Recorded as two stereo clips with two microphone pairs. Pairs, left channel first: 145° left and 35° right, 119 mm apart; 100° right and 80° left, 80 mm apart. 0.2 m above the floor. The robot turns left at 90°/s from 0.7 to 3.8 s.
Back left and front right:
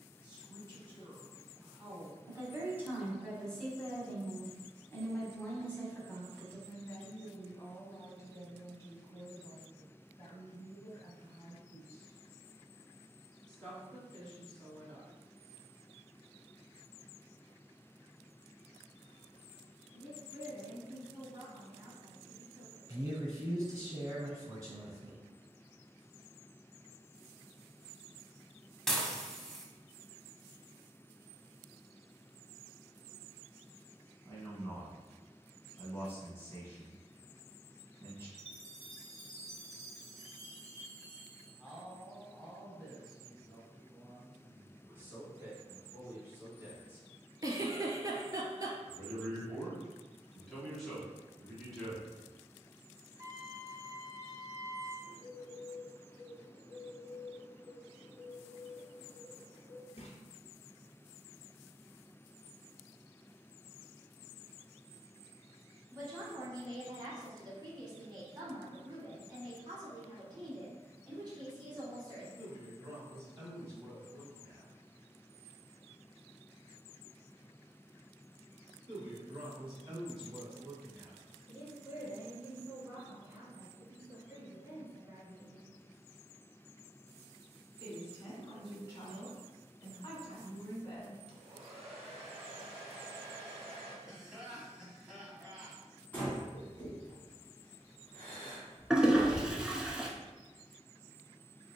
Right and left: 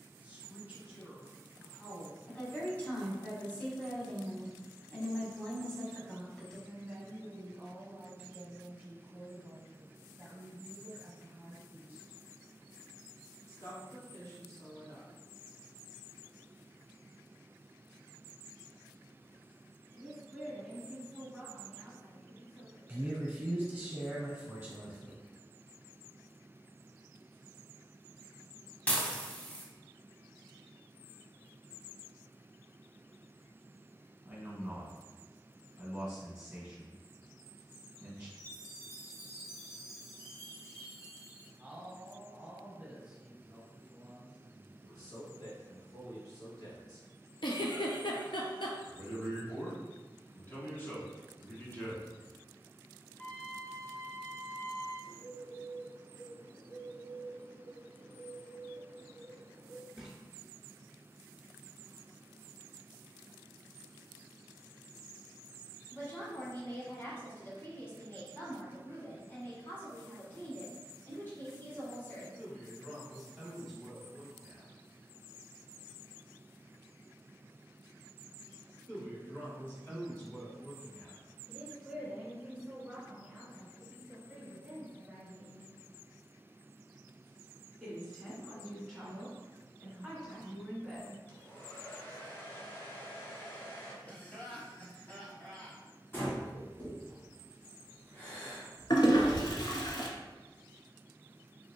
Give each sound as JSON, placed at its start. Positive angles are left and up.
{"t": 0.2, "sound": "a woman speaking", "azimuth_deg": 110, "distance_m": 1.0}
{"t": 2.3, "sound": "a woman speaking", "azimuth_deg": -25, "distance_m": 1.1}
{"t": 6.7, "sound": "a woman speaking", "azimuth_deg": 115, "distance_m": 1.1}
{"t": 13.5, "sound": "a woman speaking", "azimuth_deg": -135, "distance_m": 1.5}
{"t": 19.9, "sound": "a woman speaking", "azimuth_deg": 10, "distance_m": 1.5}
{"t": 22.9, "sound": "a man speaking", "azimuth_deg": 5, "distance_m": 1.6}
{"t": 28.9, "sound": "dishes clattering", "azimuth_deg": -130, "distance_m": 0.7}
{"t": 34.2, "sound": "a man speaking", "azimuth_deg": 105, "distance_m": 1.3}
{"t": 38.4, "sound": "a chime", "azimuth_deg": -45, "distance_m": 1.0}
{"t": 41.6, "sound": "a man speaking", "azimuth_deg": 50, "distance_m": 1.0}
{"t": 44.8, "sound": "a man speaking", "azimuth_deg": -100, "distance_m": 1.8}
{"t": 47.4, "sound": "a giggle", "azimuth_deg": -90, "distance_m": 0.6}
{"t": 48.9, "sound": "a man speaking", "azimuth_deg": -130, "distance_m": 1.2}
{"t": 53.2, "sound": "a trumpet", "azimuth_deg": -55, "distance_m": 0.5}
{"t": 55.1, "sound": "a bird", "azimuth_deg": 80, "distance_m": 0.6}
{"t": 60.0, "sound": "a splash", "azimuth_deg": 165, "distance_m": 0.9}
{"t": 65.9, "sound": "a woman speaking", "azimuth_deg": -55, "distance_m": 1.5}
{"t": 72.4, "sound": "a man speaking", "azimuth_deg": -15, "distance_m": 1.1}
{"t": 78.9, "sound": "a man speaking", "azimuth_deg": -40, "distance_m": 1.4}
{"t": 81.5, "sound": "a woman speaking", "azimuth_deg": 10, "distance_m": 1.8}
{"t": 87.8, "sound": "a woman speaking", "azimuth_deg": -175, "distance_m": 1.7}
{"t": 91.3, "sound": "a hair dryer", "azimuth_deg": -45, "distance_m": 1.4}
{"t": 94.0, "sound": "laughter", "azimuth_deg": -105, "distance_m": 1.0}
{"t": 96.1, "sound": "breathing", "azimuth_deg": -145, "distance_m": 1.5}
{"t": 98.9, "sound": "a toilet flushing", "azimuth_deg": -115, "distance_m": 0.6}